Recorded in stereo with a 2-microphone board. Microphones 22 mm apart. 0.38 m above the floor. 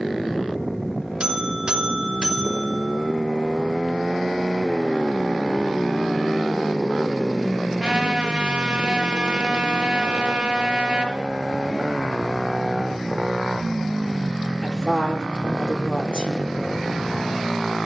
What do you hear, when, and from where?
1.2 s a buzzer: 50° right (ahead or behind), 3.5 m
7.8 s a trumpet: 40° right (ahead or behind), 8 m
14.6 s a woman speaking: 65° left (ahead or behind), 6.5 m